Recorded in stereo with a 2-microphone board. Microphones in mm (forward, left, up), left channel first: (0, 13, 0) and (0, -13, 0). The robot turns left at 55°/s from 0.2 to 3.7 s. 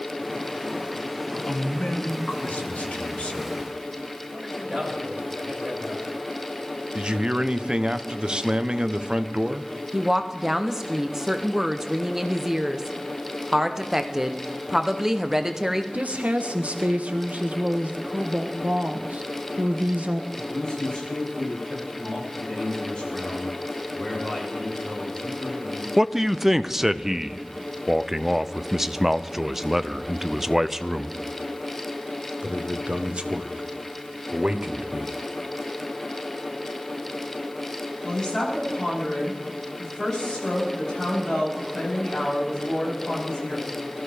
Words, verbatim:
A Merry Christmas to you, sir. Did you hear anything after the slamming of the front door? He walked down the street, certain words ringing in his ears. Heart affected, probably hereditary. This has some spacers as well as the cobalt balls. So these are... Loosely skillfully kept him off the dangerous realm, whereby he fell. What do you think, said he, walking off with Missus Mountjoy's letter into his wife's room. But it had done its work, awakened me. While he sat there pondering, the first stroke of the town bell proclaiming the hour was roared upon his ear.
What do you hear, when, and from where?
1.5 s a man speaking: 150° left, 2 m; by 3.6 s 30° left, 2 m
4.3 s a man speaking: 20° right (ahead or behind), 5 m
7.0 s a man speaking: 40° right (ahead or behind), 0.7 m
9.9 s a woman speaking: 20° right (ahead or behind), 0.7 m
15.9 s a woman speaking: 70° right (ahead or behind), 0.9 m
20.3 s a man speaking: 25° left (ahead or behind), 9 m
26.0 s a man speaking: 15° right (ahead or behind), 0.5 m
32.4 s a man speaking: 45° right (ahead or behind), 0.9 m
38.0 s a woman speaking: 30° left (ahead or behind), 8.5 m